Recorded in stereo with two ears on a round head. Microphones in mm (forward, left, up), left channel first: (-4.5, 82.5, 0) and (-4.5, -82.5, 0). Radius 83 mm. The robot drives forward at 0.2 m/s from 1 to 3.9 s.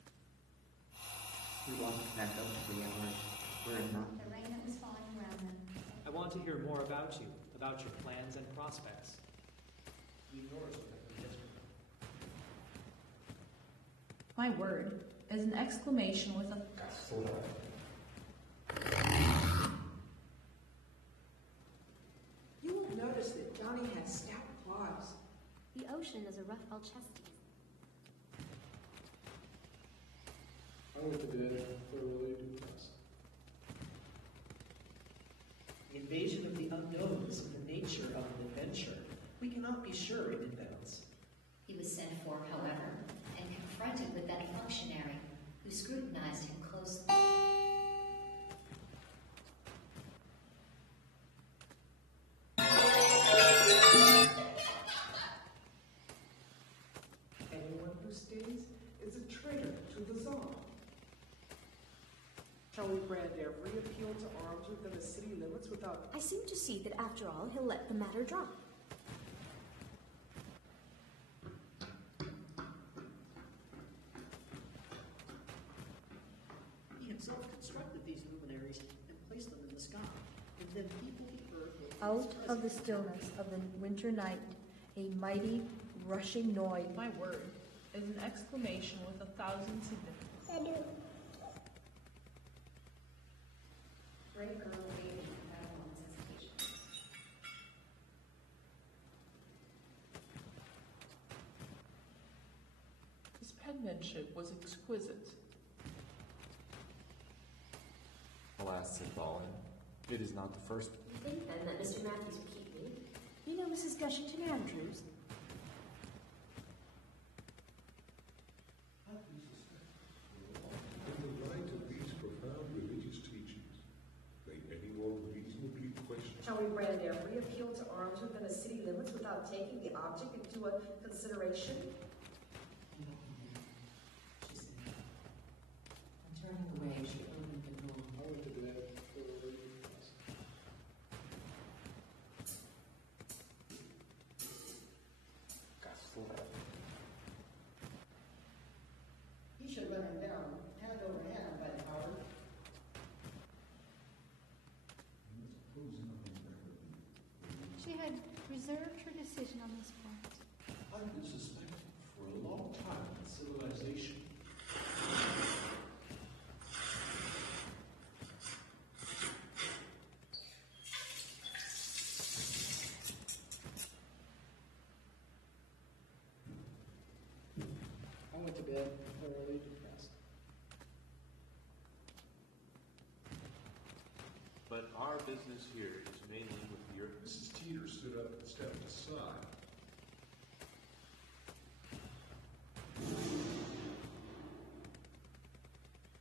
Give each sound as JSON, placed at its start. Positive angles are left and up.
{"t": 1.7, "sound": "a man speaking", "side_deg": 5, "distance_m": 1.1}
{"t": 4.2, "sound": "a woman speaking", "side_deg": -5, "distance_m": 3.5}
{"t": 6.0, "sound": "a man speaking", "side_deg": 35, "distance_m": 0.8}
{"t": 10.3, "sound": "a man speaking", "side_deg": 5, "distance_m": 2.5}
{"t": 14.4, "sound": "a woman speaking", "side_deg": -15, "distance_m": 0.8}
{"t": 16.8, "sound": "a man speaking", "side_deg": -25, "distance_m": 1.8}
{"t": 18.7, "sound": "a zipper", "side_deg": 50, "distance_m": 0.8}
{"t": 22.6, "sound": "a woman speaking", "side_deg": 55, "distance_m": 1.8}
{"t": 25.8, "sound": "a woman speaking", "side_deg": -5, "distance_m": 0.8}
{"t": 30.9, "sound": "a man speaking", "side_deg": 35, "distance_m": 1.5}
{"t": 35.9, "sound": "a man speaking", "side_deg": 50, "distance_m": 1.6}
{"t": 41.7, "sound": "a woman speaking", "side_deg": 50, "distance_m": 2.5}
{"t": 47.1, "sound": "a guitar", "side_deg": 50, "distance_m": 1.5}
{"t": 52.6, "sound": "a chime", "side_deg": 35, "distance_m": 0.6}
{"t": 54.4, "sound": "laughter", "side_deg": 30, "distance_m": 2.5}
{"t": 57.5, "sound": "a woman speaking", "side_deg": 0, "distance_m": 1.9}
{"t": 62.7, "sound": "a woman speaking", "side_deg": 0, "distance_m": 1.0}
{"t": 66.1, "sound": "a woman speaking", "side_deg": -20, "distance_m": 0.5}
{"t": 71.4, "sound": "running footsteps", "side_deg": -30, "distance_m": 1.2}
{"t": 77.0, "sound": "a man speaking", "side_deg": 50, "distance_m": 1.2}
{"t": 82.0, "sound": "a woman speaking", "side_deg": -5, "distance_m": 0.6}
{"t": 87.0, "sound": "a woman speaking", "side_deg": -5, "distance_m": 0.6}
{"t": 90.3, "sound": "a child speaking", "side_deg": 60, "distance_m": 1.1}
{"t": 94.2, "sound": "a woman speaking", "side_deg": 65, "distance_m": 3.0}
{"t": 96.6, "sound": "dishes clattering", "side_deg": -5, "distance_m": 2.5}
{"t": 103.4, "sound": "a woman speaking", "side_deg": -5, "distance_m": 0.6}
{"t": 108.6, "sound": "a man speaking", "side_deg": 20, "distance_m": 0.5}
{"t": 111.0, "sound": "a woman speaking", "side_deg": -15, "distance_m": 3.0}
{"t": 113.5, "sound": "a woman speaking", "side_deg": 20, "distance_m": 0.8}
{"t": 119.0, "sound": "a man speaking", "side_deg": 70, "distance_m": 3.0}
{"t": 121.0, "sound": "a man speaking", "side_deg": 55, "distance_m": 1.7}
{"t": 126.4, "sound": "a woman speaking", "side_deg": -5, "distance_m": 2.5}
{"t": 132.9, "sound": "a woman speaking", "side_deg": 45, "distance_m": 2.0}
{"t": 138.2, "sound": "a man speaking", "side_deg": 30, "distance_m": 1.5}
{"t": 142.5, "sound": "a snare drum", "side_deg": -40, "distance_m": 4.0}
{"t": 145.8, "sound": "a man speaking", "side_deg": 20, "distance_m": 0.9}
{"t": 149.6, "sound": "a man speaking", "side_deg": 40, "distance_m": 3.0}
{"t": 155.2, "sound": "a man speaking", "side_deg": 45, "distance_m": 4.5}
{"t": 157.8, "sound": "a woman speaking", "side_deg": -20, "distance_m": 0.5}
{"t": 160.9, "sound": "a man speaking", "side_deg": 30, "distance_m": 2.5}
{"t": 164.4, "sound": "tearing paper", "side_deg": -50, "distance_m": 1.7}
{"t": 170.3, "sound": "a running tap", "side_deg": 80, "distance_m": 3.0}
{"t": 173.0, "sound": "a camera shutter", "side_deg": 20, "distance_m": 0.7}
{"t": 176.4, "sound": "a thud", "side_deg": 55, "distance_m": 4.5}
{"t": 178.3, "sound": "a man speaking", "side_deg": 40, "distance_m": 1.0}
{"t": 184.7, "sound": "a man speaking", "side_deg": 20, "distance_m": 0.6}
{"t": 187.2, "sound": "a man speaking", "side_deg": -45, "distance_m": 2.5}
{"t": 193.0, "sound": "a gunshot", "side_deg": -35, "distance_m": 4.5}